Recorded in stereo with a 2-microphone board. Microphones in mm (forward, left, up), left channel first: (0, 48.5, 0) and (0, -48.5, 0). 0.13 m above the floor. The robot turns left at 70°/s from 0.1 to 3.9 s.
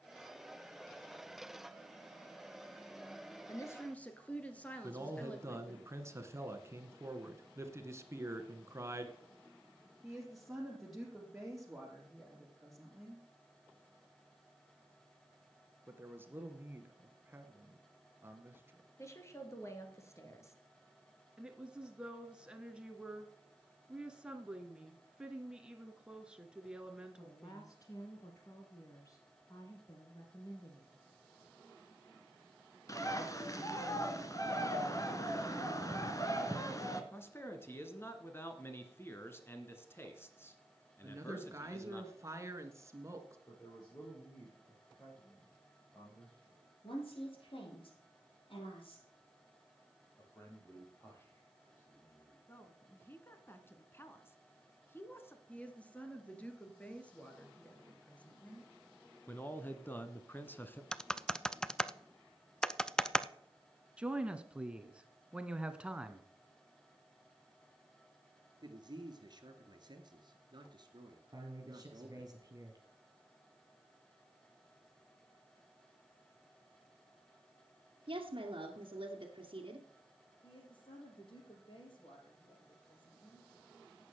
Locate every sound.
3.5 s a woman speaking: 40° left (ahead or behind), 2 m; by 5.8 s 15° left (ahead or behind), 2 m
4.8 s a man speaking: 30° right (ahead or behind), 1.6 m
10.0 s a woman speaking: 5° right (ahead or behind), 4.5 m
15.9 s a man speaking: 20° right (ahead or behind), 1.9 m
19.0 s a woman speaking: 30° left (ahead or behind), 2.5 m
21.4 s a woman speaking: 10° right (ahead or behind), 1.5 m
27.2 s a woman speaking: 35° left (ahead or behind), 1.8 m
32.9 s a bird: 35° left (ahead or behind), 1.5 m
37.1 s a man speaking: 25° left (ahead or behind), 2 m
41.0 s a woman speaking: 30° right (ahead or behind), 1.9 m
43.5 s a man speaking: 35° left (ahead or behind), 5 m
46.8 s a woman speaking: 65° left (ahead or behind), 4 m
50.2 s a man speaking: 25° left (ahead or behind), 5 m
52.5 s a woman speaking: 25° left (ahead or behind), 1.5 m
55.5 s a woman speaking: 15° left (ahead or behind), 2.5 m
59.3 s a man speaking: 20° left (ahead or behind), 1.1 m
60.9 s typing on a keyboard: 5° left (ahead or behind), 0.5 m
64.0 s a man speaking: 10° right (ahead or behind), 1.1 m
68.6 s a man speaking: 45° right (ahead or behind), 1.8 m
71.3 s a man speaking: 35° right (ahead or behind), 2.5 m
78.1 s a woman speaking: 50° right (ahead or behind), 2.0 m
80.4 s a woman speaking: 55° left (ahead or behind), 6.5 m